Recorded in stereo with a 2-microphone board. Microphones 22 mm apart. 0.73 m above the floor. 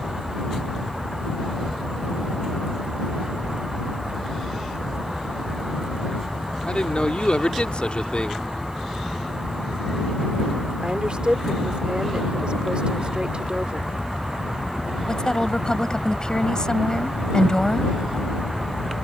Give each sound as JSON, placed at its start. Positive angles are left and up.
{"t": 6.7, "sound": "a man speaking", "side_deg": 65}
{"t": 10.8, "sound": "a woman speaking", "side_deg": -60}
{"t": 15.1, "sound": "a woman speaking", "side_deg": 35}